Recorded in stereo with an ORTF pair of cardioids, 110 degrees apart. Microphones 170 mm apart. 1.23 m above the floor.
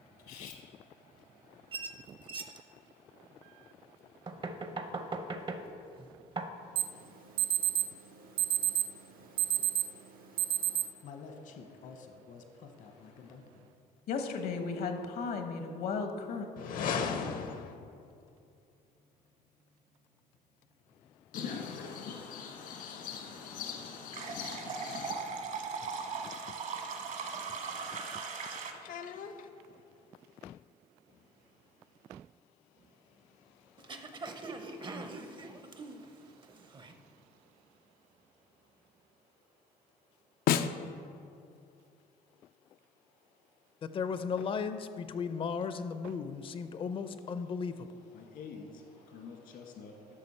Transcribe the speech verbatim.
My left cheek also was puffed out like a dumpling. Yesterday we had pie made of wild currant. That there was an alliance between Mars and the moon seemed almost unbelievable. My aides, Colonel Chestnut,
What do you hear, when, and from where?
0.2 s cutlery clinking: 65° left, 1.3 m
1.7 s a squeak: 30° right, 0.7 m
4.3 s knocking: 30° right, 0.7 m
6.8 s an alarm: 65° right, 0.7 m
11.0 s a man speaking: 55° left, 1.0 m
14.1 s a woman speaking: 70° left, 1.2 m
16.6 s a whoosh: 60° left, 0.8 m
21.3 s a bird: 65° left, 1.5 m
24.1 s a running tap: 55° right, 1.1 m
28.8 s a child speaking: 60° left, 0.9 m
33.8 s throat clearing: 30° right, 0.6 m
40.5 s a snare drum: 70° left, 0.5 m
43.8 s a man speaking: 35° left, 0.6 m
48.1 s a man speaking: 70° left, 1.7 m